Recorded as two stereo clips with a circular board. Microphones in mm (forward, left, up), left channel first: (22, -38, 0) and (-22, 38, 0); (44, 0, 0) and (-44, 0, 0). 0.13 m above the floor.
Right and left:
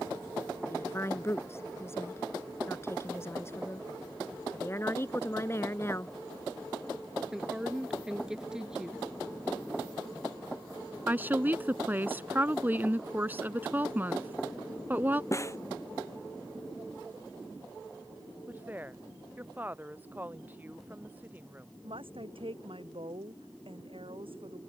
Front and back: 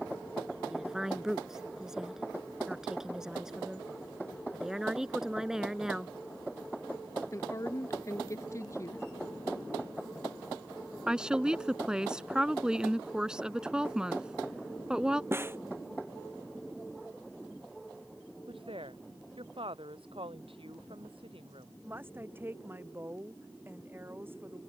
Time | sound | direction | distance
0.7 | a woman speaking | 100° right | ?
7.3 | a woman speaking | 40° left | ?
11.1 | a woman speaking | 115° left | ?
15.3 | a snare drum | 115° right | ?
18.5 | a woman speaking | 170° right | ?
21.8 | a woman speaking | 115° left | ?